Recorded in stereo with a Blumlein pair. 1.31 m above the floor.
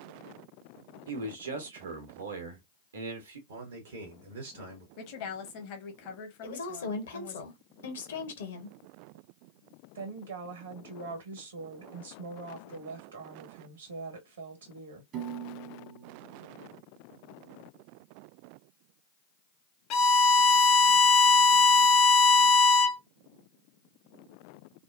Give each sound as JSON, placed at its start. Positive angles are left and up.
{"t": 1.1, "sound": "a man speaking", "azimuth_deg": -70, "distance_m": 1.1}
{"t": 3.5, "sound": "a man speaking", "azimuth_deg": -60, "distance_m": 0.9}
{"t": 5.0, "sound": "a woman speaking", "azimuth_deg": 45, "distance_m": 0.9}
{"t": 6.4, "sound": "a woman speaking", "azimuth_deg": 65, "distance_m": 1.0}
{"t": 9.9, "sound": "a woman speaking", "azimuth_deg": -65, "distance_m": 1.3}
{"t": 15.1, "sound": "a piano", "azimuth_deg": -35, "distance_m": 1.0}
{"t": 19.9, "sound": "a violin", "azimuth_deg": 40, "distance_m": 0.8}